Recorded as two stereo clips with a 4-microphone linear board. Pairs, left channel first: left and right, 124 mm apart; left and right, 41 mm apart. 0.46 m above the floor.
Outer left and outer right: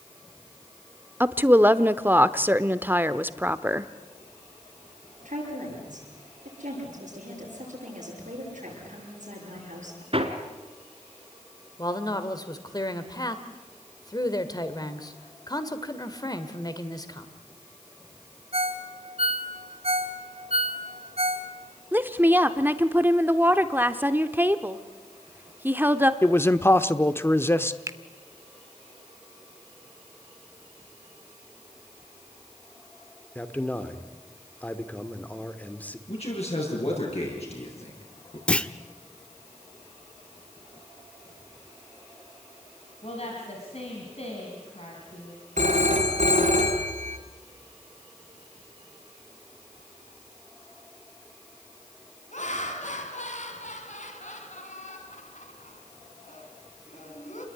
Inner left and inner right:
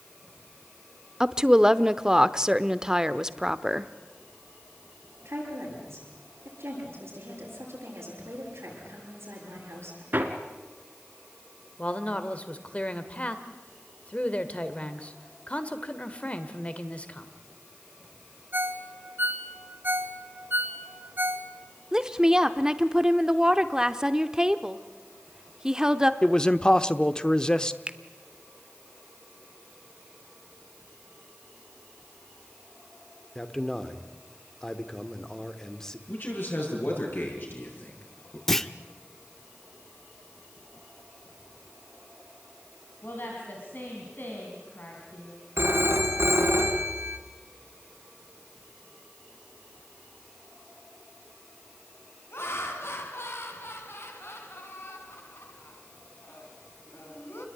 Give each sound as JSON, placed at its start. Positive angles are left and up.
{"t": 1.2, "sound": "a woman speaking", "side_deg": -15, "distance_m": 0.9}
{"t": 5.2, "sound": "a woman speaking", "side_deg": -70, "distance_m": 10.0}
{"t": 10.1, "sound": "hammering", "side_deg": -45, "distance_m": 2.5}
{"t": 11.8, "sound": "a man speaking", "side_deg": 30, "distance_m": 1.9}
{"t": 18.5, "sound": "a ringtone", "side_deg": -50, "distance_m": 2.0}
{"t": 21.9, "sound": "a woman speaking", "side_deg": -15, "distance_m": 1.1}
{"t": 26.2, "sound": "a man speaking", "side_deg": 20, "distance_m": 0.9}
{"t": 27.9, "sound": "a finger snap", "side_deg": -25, "distance_m": 0.8}
{"t": 33.4, "sound": "a man speaking", "side_deg": 10, "distance_m": 1.6}
{"t": 36.1, "sound": "a man speaking", "side_deg": 55, "distance_m": 8.5}
{"t": 38.5, "sound": "a clunk", "side_deg": 10, "distance_m": 0.8}
{"t": 43.0, "sound": "a woman speaking", "side_deg": 55, "distance_m": 4.5}
{"t": 45.6, "sound": "a phone ringing", "side_deg": -70, "distance_m": 3.0}
{"t": 52.3, "sound": "laughter", "side_deg": 70, "distance_m": 4.0}